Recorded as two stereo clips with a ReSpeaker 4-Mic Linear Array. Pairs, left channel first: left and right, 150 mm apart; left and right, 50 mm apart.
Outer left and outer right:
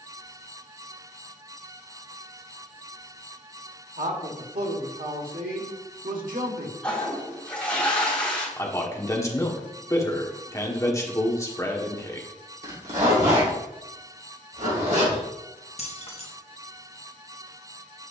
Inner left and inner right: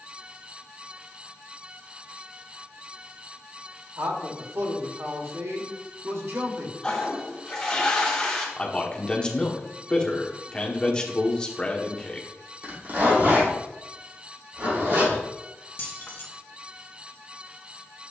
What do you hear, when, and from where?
4.0 s a man speaking: 70° right (ahead or behind), 1.3 m
6.8 s a toilet flushing: 10° left (ahead or behind), 3.5 m
8.6 s a man speaking: 20° left (ahead or behind), 1.1 m
12.6 s a zipper: 60° right (ahead or behind), 3.5 m
15.8 s keys jangling: 50° left (ahead or behind), 1.1 m